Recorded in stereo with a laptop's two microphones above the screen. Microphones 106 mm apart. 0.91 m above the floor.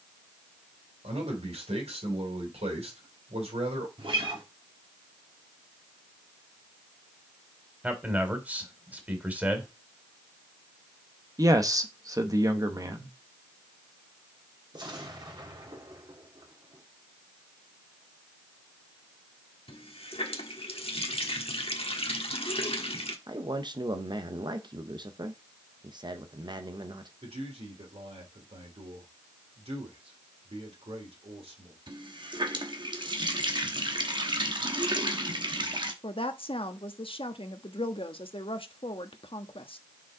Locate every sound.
1.0 s a man speaking: 80° right, 3.5 m
4.0 s a guitar: 55° right (ahead or behind), 2.5 m
7.8 s a man speaking: 15° right (ahead or behind), 2.5 m
11.4 s a man speaking: 35° right (ahead or behind), 0.9 m
14.7 s an explosion: 45° right (ahead or behind), 2 m
19.7 s a running tap: 60° left (ahead or behind), 1.3 m
23.3 s a man speaking: 45° right (ahead or behind), 0.8 m
27.2 s a man speaking: 65° right (ahead or behind), 3 m
31.9 s a running tap: 45° right (ahead or behind), 1.0 m
36.0 s a woman speaking: 55° left (ahead or behind), 1.1 m